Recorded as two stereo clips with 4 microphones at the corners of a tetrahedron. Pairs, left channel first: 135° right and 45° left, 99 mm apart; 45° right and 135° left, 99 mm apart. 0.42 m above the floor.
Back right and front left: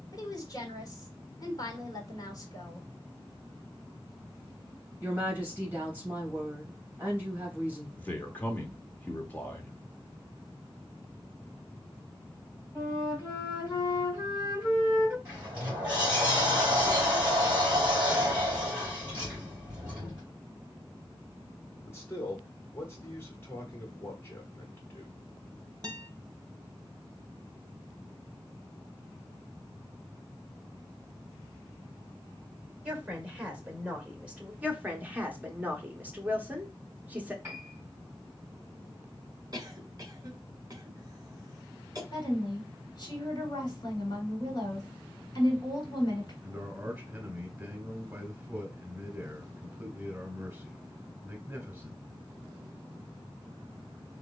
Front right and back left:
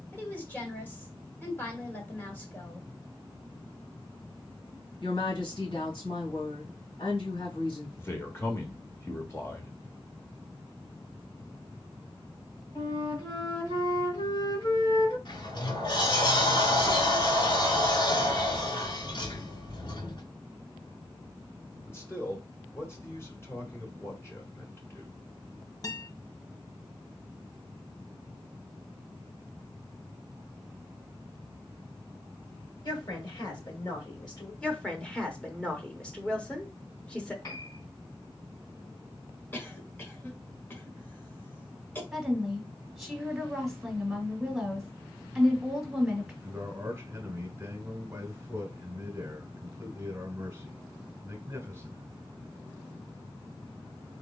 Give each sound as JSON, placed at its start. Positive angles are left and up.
{"t": 0.1, "sound": "a woman speaking", "azimuth_deg": -110, "distance_m": 1.6}
{"t": 5.0, "sound": "a woman speaking", "azimuth_deg": -25, "distance_m": 2.5}
{"t": 8.0, "sound": "a man speaking", "azimuth_deg": -75, "distance_m": 1.0}
{"t": 12.8, "sound": "a flute", "azimuth_deg": -20, "distance_m": 2.0}
{"t": 15.2, "sound": "a sliding door", "azimuth_deg": -35, "distance_m": 3.0}
{"t": 21.8, "sound": "a man speaking", "azimuth_deg": -90, "distance_m": 1.6}
{"t": 25.8, "sound": "a guitar", "azimuth_deg": 0, "distance_m": 0.8}
{"t": 32.8, "sound": "a woman speaking", "azimuth_deg": -30, "distance_m": 1.7}
{"t": 34.6, "sound": "a woman speaking", "azimuth_deg": 15, "distance_m": 0.9}
{"t": 37.4, "sound": "a piano", "azimuth_deg": -15, "distance_m": 2.0}
{"t": 39.5, "sound": "a cough", "azimuth_deg": 15, "distance_m": 1.2}
{"t": 42.1, "sound": "a woman speaking", "azimuth_deg": -140, "distance_m": 1.7}
{"t": 46.4, "sound": "a man speaking", "azimuth_deg": 95, "distance_m": 1.2}